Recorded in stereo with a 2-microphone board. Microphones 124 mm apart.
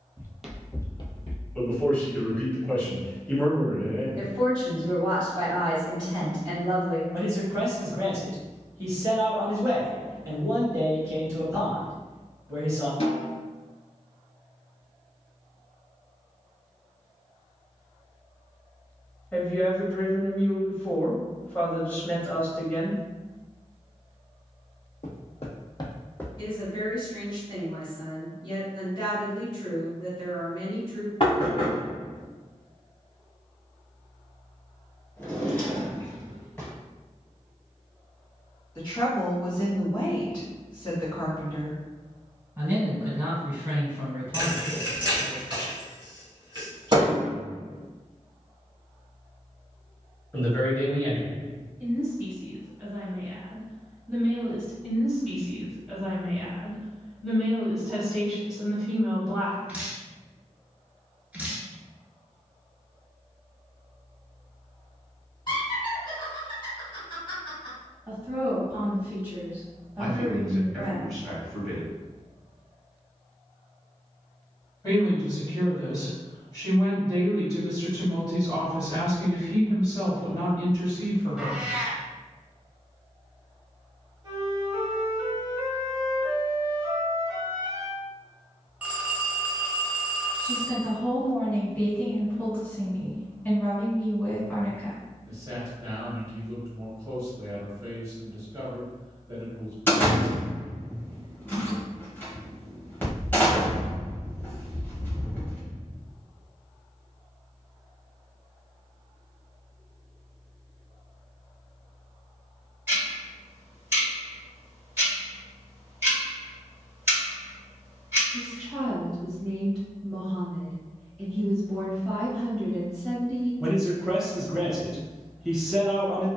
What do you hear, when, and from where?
0.2 s running footsteps: 20° right (ahead or behind), 0.5 m; by 1.4 s 60° left (ahead or behind), 0.7 m
1.5 s a man speaking: 10° left (ahead or behind), 1.0 m
4.2 s a woman speaking: 35° right (ahead or behind), 1.8 m
7.1 s a man speaking: 25° right (ahead or behind), 1.2 m
13.0 s a snare drum: 55° left (ahead or behind), 0.6 m
19.3 s a woman speaking: 10° left (ahead or behind), 0.9 m
25.0 s footsteps: 70° left (ahead or behind), 0.7 m; by 26.3 s 10° left (ahead or behind), 0.6 m
26.4 s a woman speaking: 40° left (ahead or behind), 1.8 m
31.2 s knocking: 45° left (ahead or behind), 1.1 m
35.2 s a drawer: 15° left (ahead or behind), 1.4 m
38.8 s a woman speaking: 25° left (ahead or behind), 1.5 m
42.6 s a man speaking: 15° right (ahead or behind), 1.6 m
44.3 s a thud: 40° right (ahead or behind), 1.2 m
50.3 s a man speaking: 15° left (ahead or behind), 1.1 m
51.8 s a woman speaking: 15° right (ahead or behind), 1.4 m
54.8 s a woman speaking: centre (ahead or behind), 1.3 m
59.7 s dripping: 15° right (ahead or behind), 0.9 m
65.5 s laughter: 40° left (ahead or behind), 1.9 m
68.1 s a woman speaking: 15° right (ahead or behind), 1.5 m
70.0 s a man speaking: centre (ahead or behind), 1.5 m
74.8 s a woman speaking: 30° left (ahead or behind), 1.7 m
81.4 s a cat meowing: 5° right (ahead or behind), 0.6 m
84.2 s a flute: 35° right (ahead or behind), 1.1 m
88.8 s a phone ringing: 10° right (ahead or behind), 0.7 m
90.4 s a woman speaking: 10° left (ahead or behind), 2.0 m
95.2 s a man speaking: 30° right (ahead or behind), 1.4 m
99.9 s a door slam: 15° left (ahead or behind), 0.9 m
112.9 s ticking: 20° right (ahead or behind), 1.7 m
118.3 s a woman speaking: centre (ahead or behind), 0.9 m
123.6 s a man speaking: 5° right (ahead or behind), 0.9 m